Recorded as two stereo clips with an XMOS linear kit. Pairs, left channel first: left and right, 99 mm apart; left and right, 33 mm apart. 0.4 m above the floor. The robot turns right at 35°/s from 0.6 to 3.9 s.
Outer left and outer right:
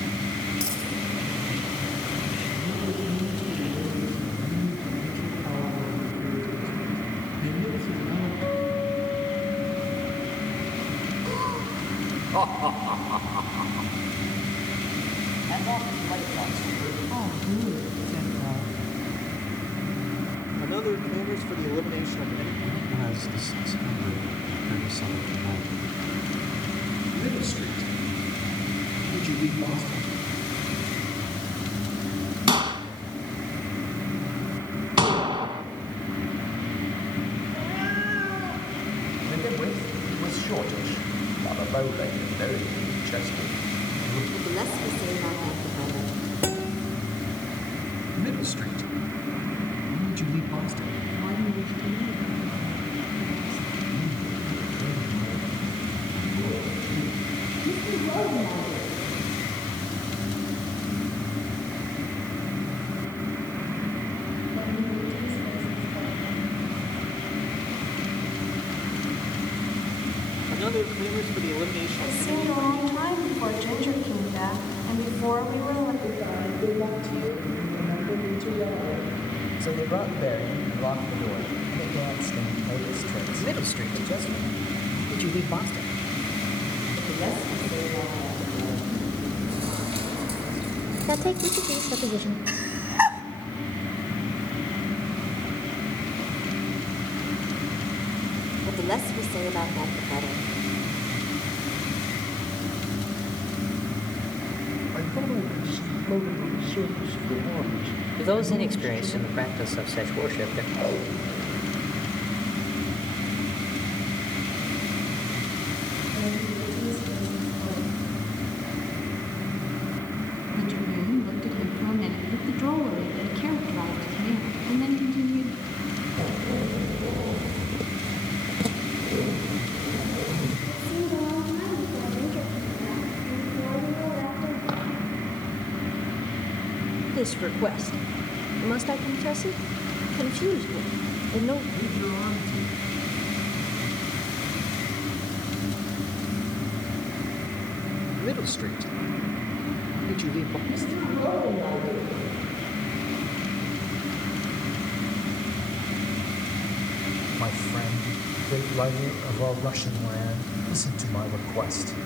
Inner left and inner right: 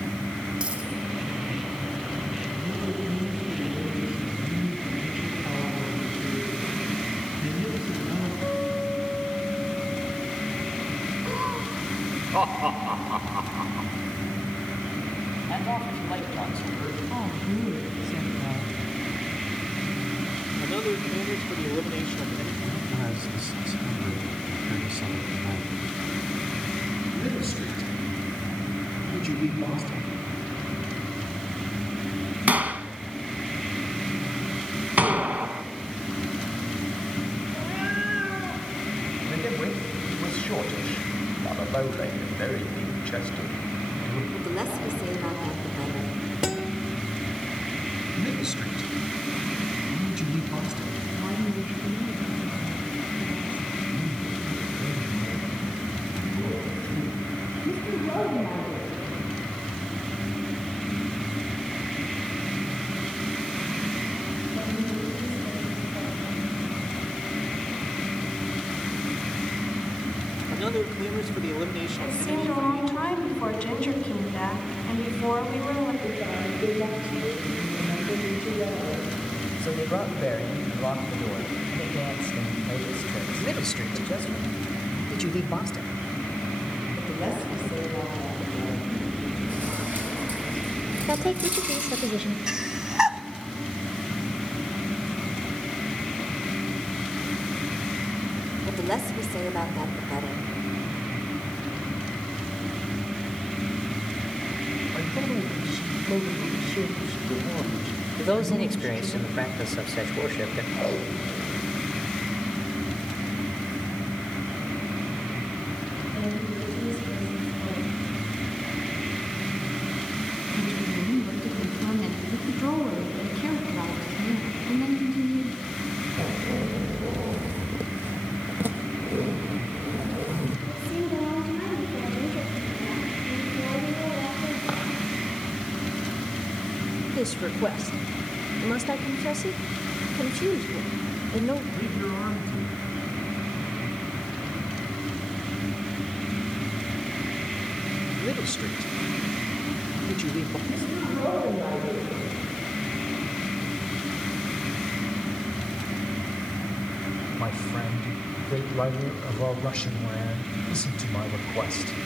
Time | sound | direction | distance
0.6 | a dropped coin | 25° right (ahead or behind) | 4 m
2.5 | a man speaking | 90° right | 7.5 m
8.4 | a guitar | 20° left (ahead or behind) | 0.6 m
11.2 | laughter | 50° right (ahead or behind) | 1.2 m
15.5 | a man speaking | 35° left (ahead or behind) | 3 m
17.1 | a woman speaking | 20° right (ahead or behind) | 3 m
20.6 | a man speaking | 30° left (ahead or behind) | 0.9 m
22.6 | a man speaking | 50° right (ahead or behind) | 2 m
27.1 | a man speaking | centre (ahead or behind) | 9 m
32.5 | a gunshot | 60° right (ahead or behind) | 0.7 m
37.5 | a cat meowing | 35° right (ahead or behind) | 1.7 m
39.2 | a man speaking | 35° left (ahead or behind) | 2.0 m
44.3 | a woman speaking | 55° right (ahead or behind) | 4 m
46.4 | a guitar | 20° right (ahead or behind) | 1.3 m
48.2 | a man speaking | 25° right (ahead or behind) | 3 m
51.1 | a woman speaking | 50° right (ahead or behind) | 4 m
53.9 | a man speaking | 30° left (ahead or behind) | 4.5 m
57.6 | a woman speaking | 45° left (ahead or behind) | 3 m
64.5 | a woman speaking | 25° left (ahead or behind) | 9.5 m
70.5 | a man speaking | 10° right (ahead or behind) | 0.8 m
72.0 | a woman speaking | 25° left (ahead or behind) | 3.5 m
76.0 | a woman speaking | 35° right (ahead or behind) | 8 m
79.6 | a man speaking | 30° left (ahead or behind) | 2 m
83.4 | a man speaking | 15° left (ahead or behind) | 1.1 m
87.0 | a woman speaking | 20° right (ahead or behind) | 9 m
88.9 | chewing | 80° right | 7 m
91.1 | a woman speaking | 30° right (ahead or behind) | 1.0 m
92.5 | breathing | 20° right (ahead or behind) | 0.7 m
98.7 | a woman speaking | centre (ahead or behind) | 1.2 m
104.9 | a man speaking | 15° right (ahead or behind) | 1.8 m
108.2 | a man speaking | 5° left (ahead or behind) | 1.0 m
110.7 | tape being pulled | 25° left (ahead or behind) | 1.8 m
116.1 | a woman speaking | 30° left (ahead or behind) | 5.5 m
120.6 | a woman speaking | 10° right (ahead or behind) | 3.5 m
126.2 | a zipper | 85° right | 2.5 m
130.7 | a woman speaking | centre (ahead or behind) | 8 m
134.7 | a drawer | 45° right (ahead or behind) | 5.5 m
137.1 | a woman speaking | 5° left (ahead or behind) | 0.9 m
141.7 | a man speaking | 45° left (ahead or behind) | 3 m
148.2 | a man speaking | 15° left (ahead or behind) | 1.1 m
150.7 | a woman speaking | 70° right (ahead or behind) | 8.5 m
157.4 | a man speaking | 30° left (ahead or behind) | 1.8 m